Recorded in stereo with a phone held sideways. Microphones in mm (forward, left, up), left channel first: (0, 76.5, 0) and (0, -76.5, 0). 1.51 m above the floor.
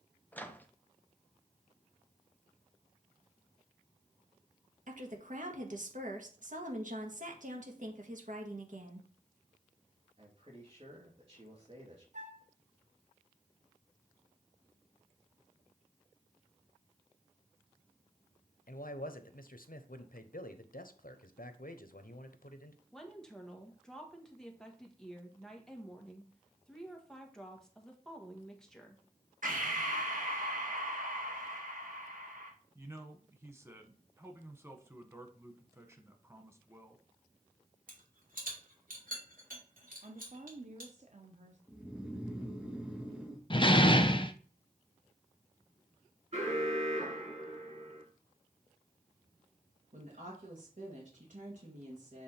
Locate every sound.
0.3 s a microwave: 10° left (ahead or behind), 0.7 m
4.9 s a woman speaking: 60° right (ahead or behind), 1.6 m
10.2 s a man speaking: 45° right (ahead or behind), 3.5 m
12.1 s a flute: 55° right (ahead or behind), 1.3 m
18.7 s a man speaking: 75° left (ahead or behind), 0.7 m
22.9 s a woman speaking: 5° left (ahead or behind), 1.5 m
29.4 s breathing: 65° right (ahead or behind), 1.5 m
32.8 s a man speaking: 15° right (ahead or behind), 1.1 m
37.9 s a rattle: 75° right (ahead or behind), 2.5 m
40.0 s a woman speaking: 50° right (ahead or behind), 0.8 m
41.7 s snoring: 5° right (ahead or behind), 1.2 m
43.5 s a door slam: 35° left (ahead or behind), 0.5 m
46.3 s an alarm: 50° right (ahead or behind), 4.5 m
49.9 s a woman speaking: 70° right (ahead or behind), 2 m